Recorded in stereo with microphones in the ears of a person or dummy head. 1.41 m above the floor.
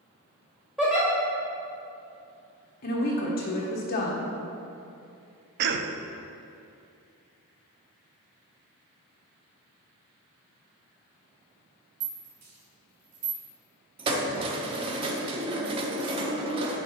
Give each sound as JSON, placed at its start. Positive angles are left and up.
{"t": 0.8, "sound": "a giggle", "side_deg": 0, "distance_m": 1.5}
{"t": 2.8, "sound": "a woman speaking", "side_deg": 45, "distance_m": 1.2}
{"t": 5.6, "sound": "a cough", "side_deg": -55, "distance_m": 0.6}
{"t": 12.0, "sound": "a rattle", "side_deg": -55, "distance_m": 2.0}
{"t": 14.0, "sound": "keys jangling", "side_deg": -30, "distance_m": 0.8}